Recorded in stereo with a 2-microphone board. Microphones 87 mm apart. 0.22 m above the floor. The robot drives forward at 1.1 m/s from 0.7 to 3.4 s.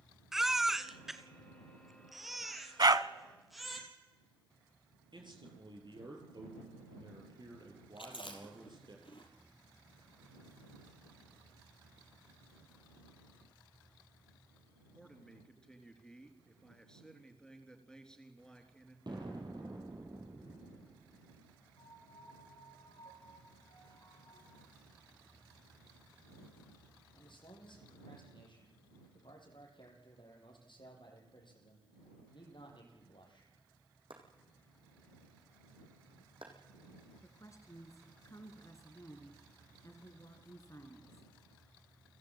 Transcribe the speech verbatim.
Instantly the earth opened, and there appeared a white and marvelous day. Pardon me, continued he, if I have said anything that may seem like in it. On the slowness and procrastination, the parts of our character that are most assailed by their criticism need not make you blush. The questions come to us again as we walk in silence.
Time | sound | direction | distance
0.3 | a baby crying | 5° right (ahead or behind) | 1.0 m
2.8 | a dog barking | 55° right (ahead or behind) | 0.8 m
5.1 | a man speaking | 60° right (ahead or behind) | 5.5 m
8.0 | chewing | 80° left | 4 m
14.9 | a man speaking | 5° left (ahead or behind) | 3.5 m
19.1 | an explosion | 55° right (ahead or behind) | 5.5 m
21.8 | a piano | 60° left (ahead or behind) | 1.5 m
27.1 | a man speaking | 65° left (ahead or behind) | 7.5 m
34.1 | chopping | 75° right (ahead or behind) | 5 m
37.2 | a woman speaking | 40° left (ahead or behind) | 2.5 m